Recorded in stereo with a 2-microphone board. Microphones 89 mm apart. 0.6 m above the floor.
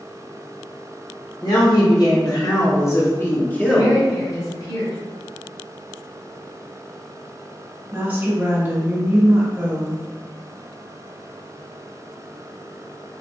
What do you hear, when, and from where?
1.4 s a woman speaking: 55° left (ahead or behind), 1.9 m; by 4.1 s centre (ahead or behind), 1.0 m
3.7 s a woman speaking: 40° left (ahead or behind), 1.9 m
7.9 s a woman speaking: 20° right (ahead or behind), 1.6 m